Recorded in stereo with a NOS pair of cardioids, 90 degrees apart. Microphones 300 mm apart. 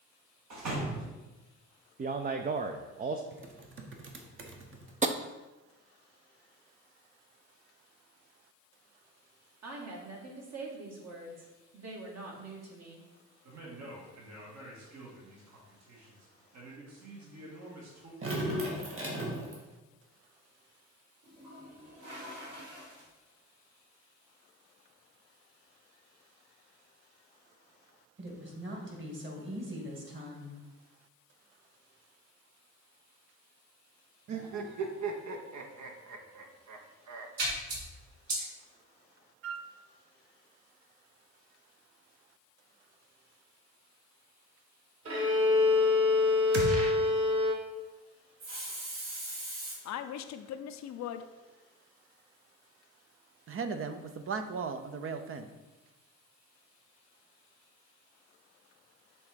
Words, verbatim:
Be on thy guard. Also, I had nothing to say to these words. They were not new to me. The men know, and they are very skilled in these computations, and it exceeds the enormous total. It was not to be so easy this time. I wish to goodness he would. Ahead of them was the black wall of the rail fence.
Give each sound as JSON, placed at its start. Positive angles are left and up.
{"t": 0.5, "sound": "a door slam", "azimuth_deg": -65, "distance_m": 1.9}
{"t": 2.0, "sound": "a man speaking", "azimuth_deg": -30, "distance_m": 0.5}
{"t": 3.3, "sound": "typing on a keyboard", "azimuth_deg": -40, "distance_m": 1.2}
{"t": 5.0, "sound": "tapping", "azimuth_deg": -25, "distance_m": 0.6}
{"t": 9.6, "sound": "a woman speaking", "azimuth_deg": -60, "distance_m": 2.0}
{"t": 13.4, "sound": "a man speaking", "azimuth_deg": -65, "distance_m": 2.5}
{"t": 18.2, "sound": "dripping", "azimuth_deg": -45, "distance_m": 2.5}
{"t": 21.2, "sound": "a toilet flushing", "azimuth_deg": -60, "distance_m": 3.0}
{"t": 28.2, "sound": "a woman speaking", "azimuth_deg": -40, "distance_m": 2.0}
{"t": 34.3, "sound": "laughter", "azimuth_deg": -70, "distance_m": 1.3}
{"t": 37.4, "sound": "a splash", "azimuth_deg": -55, "distance_m": 2.5}
{"t": 39.4, "sound": "a flute", "azimuth_deg": -50, "distance_m": 0.6}
{"t": 45.0, "sound": "a violin", "azimuth_deg": -50, "distance_m": 2.5}
{"t": 46.5, "sound": "a gunshot", "azimuth_deg": -50, "distance_m": 1.3}
{"t": 48.4, "sound": "a hiss", "azimuth_deg": -45, "distance_m": 3.5}
{"t": 49.9, "sound": "a woman speaking", "azimuth_deg": 70, "distance_m": 0.6}
{"t": 53.5, "sound": "a man speaking", "azimuth_deg": -45, "distance_m": 0.7}